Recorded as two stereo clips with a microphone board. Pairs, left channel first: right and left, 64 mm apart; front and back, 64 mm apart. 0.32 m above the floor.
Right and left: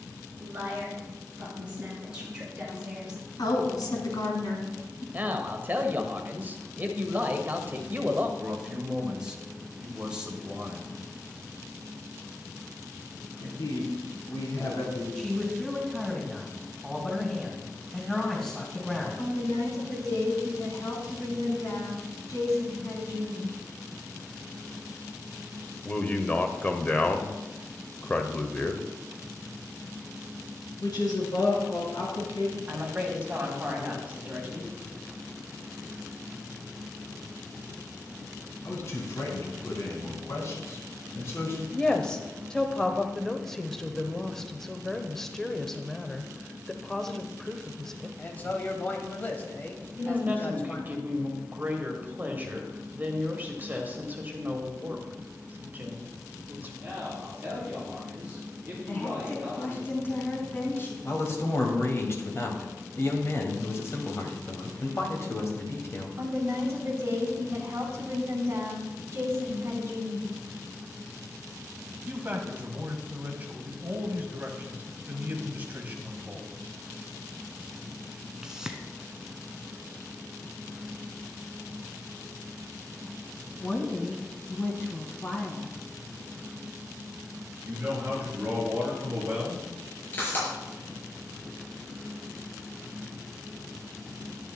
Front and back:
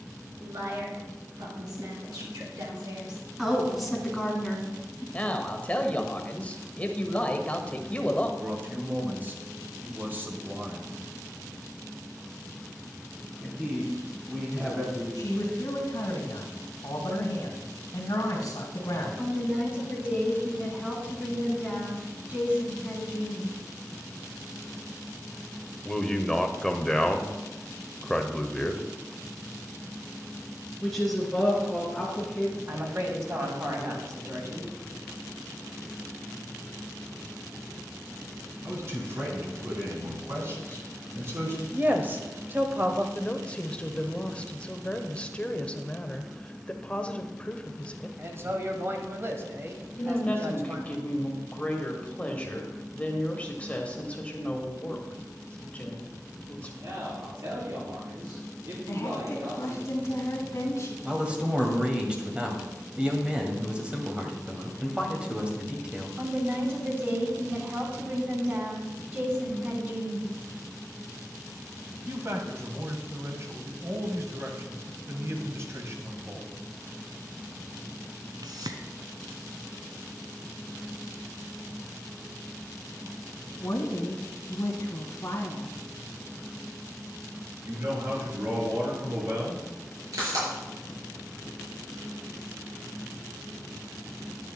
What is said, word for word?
Liar. Probably meant that she tripped downstairs. Oh, said the gardener. Now, I'll tell you, Hawkins. If you like, I'll take you along. For a few moments, he was sublime. Indeed, we have every... She was really tired now, all but her hands, and her eyes sought the ground. On the nights of her days that helped to bring them down, Jason had a dream. Will you not come down? Cried Bluebeard. Which is above called Aqua-Cape? I'm afraid it's gone far enough, Georgie. I was too frightened to put any more questions. And so to... Yes, tell Papa the note seems to have been lost in so very mysterious a manner that positive proof of his innocence. And so you're going for this, eh? You know, nothing could give me greater pleasure than your success in such a noble work, Jim. Now, I'll tell you, Hawkins, if you like, I'll... To her, then she... While the storm raged without, the young man, who was a simple-hearted fellow, confided to us the detail. On the night of the day he had helped to bring them down, Jason had a dream. Few factors are more influential in all these directions than the administration of Paul. One day, he went to a fire. You know how to draw water from a well?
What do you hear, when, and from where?
0.4 s a woman speaking: 155° left, 5 m; by 3.2 s 170° left, 7.5 m
3.4 s a woman speaking: 90° right, 2.5 m
5.1 s a man speaking: 55° left, 1.1 m
8.4 s a man speaking: 155° left, 1.5 m
13.4 s a man speaking: 110° right, 4 m
15.2 s a man speaking: straight ahead, 2.5 m
19.2 s a woman speaking: 110° right, 4 m
25.9 s a man speaking: 75° right, 0.9 m
30.8 s a woman speaking: 85° right, 3.5 m
32.7 s a woman speaking: 150° left, 2.5 m
38.6 s a man speaking: 135° right, 4 m
41.7 s a woman speaking: 160° right, 1.2 m
43.1 s a woman speaking: 20° right, 0.9 m
48.2 s a man speaking: 145° right, 1.6 m
50.0 s a woman speaking: 55° left, 1.7 m
56.8 s a man speaking: 160° left, 6 m
58.9 s a woman speaking: 40° right, 3 m
61.0 s a man speaking: 110° right, 2 m
66.2 s a woman speaking: 135° left, 2.5 m
72.1 s a man speaking: 145° left, 1.7 m
78.4 s a whoosh: 170° left, 0.8 m
83.6 s a woman speaking: 40° right, 2.5 m
87.6 s a man speaking: 155° left, 4.5 m
90.1 s a pop: 150° right, 6 m